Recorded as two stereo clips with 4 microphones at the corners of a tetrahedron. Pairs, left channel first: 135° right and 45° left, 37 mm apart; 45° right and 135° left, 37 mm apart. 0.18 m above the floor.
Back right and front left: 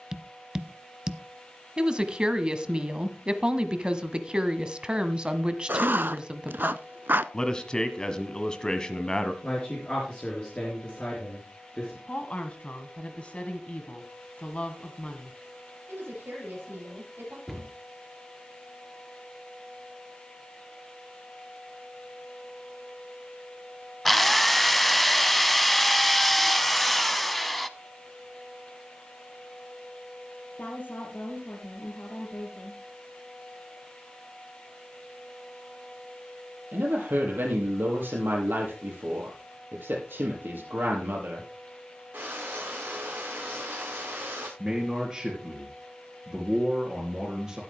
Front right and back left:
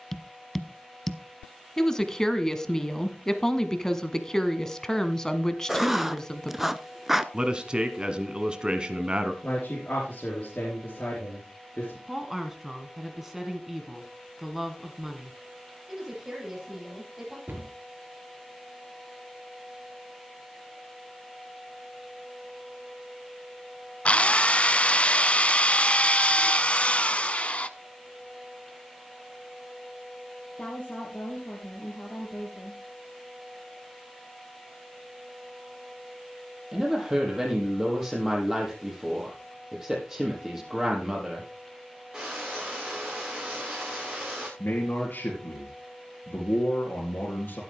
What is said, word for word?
It was a curious meal, if only because of the curious terms on which two members of the par- Let us take as an illustration a matter. My chief officer was standing beside me. This Paul Armstrong had a besetting evil, the love of money. It was a curious meal, if only. Sally saw it going toward her and held on bravely. I never heard of any Lois in my life before, except Timothy's grandmother. Maynard Shipley, The War on Modern Science.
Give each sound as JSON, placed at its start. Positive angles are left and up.
{"t": 0.1, "sound": "tapping", "azimuth_deg": 15, "distance_m": 0.7}
{"t": 1.8, "sound": "a woman speaking", "azimuth_deg": 10, "distance_m": 1.2}
{"t": 5.7, "sound": "writing", "azimuth_deg": 55, "distance_m": 0.6}
{"t": 7.3, "sound": "a man speaking", "azimuth_deg": 180, "distance_m": 1.4}
{"t": 9.4, "sound": "a man speaking", "azimuth_deg": -80, "distance_m": 4.0}
{"t": 12.1, "sound": "a woman speaking", "azimuth_deg": -145, "distance_m": 1.7}
{"t": 15.9, "sound": "a woman speaking", "azimuth_deg": 55, "distance_m": 7.5}
{"t": 17.5, "sound": "a cupboard door", "azimuth_deg": 135, "distance_m": 4.0}
{"t": 24.1, "sound": "a drill", "azimuth_deg": -50, "distance_m": 0.5}
{"t": 30.6, "sound": "a woman speaking", "azimuth_deg": -95, "distance_m": 4.5}
{"t": 36.7, "sound": "a woman speaking", "azimuth_deg": 60, "distance_m": 5.0}
{"t": 42.1, "sound": "frying", "azimuth_deg": 70, "distance_m": 6.0}
{"t": 44.6, "sound": "a man speaking", "azimuth_deg": -30, "distance_m": 3.5}